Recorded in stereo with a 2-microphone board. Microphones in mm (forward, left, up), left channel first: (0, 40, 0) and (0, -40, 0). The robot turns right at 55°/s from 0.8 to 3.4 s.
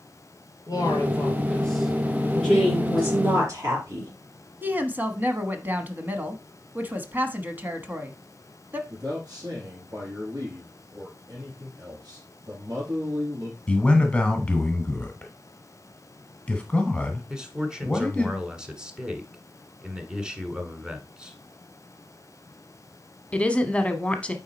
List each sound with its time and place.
0.7 s a man speaking: 125° left, 3.5 m; by 3.1 s 110° right, 3.5 m
2.3 s a woman speaking: 165° left, 4.5 m; by 4.1 s 135° right, 4.5 m
4.6 s a woman speaking: 25° right (ahead or behind), 1.1 m
8.9 s a man speaking: 50° right (ahead or behind), 4 m
13.7 s a man speaking: 15° left (ahead or behind), 1.3 m
17.3 s a man speaking: 10° right (ahead or behind), 1.5 m
23.3 s a woman speaking: 15° left (ahead or behind), 1.0 m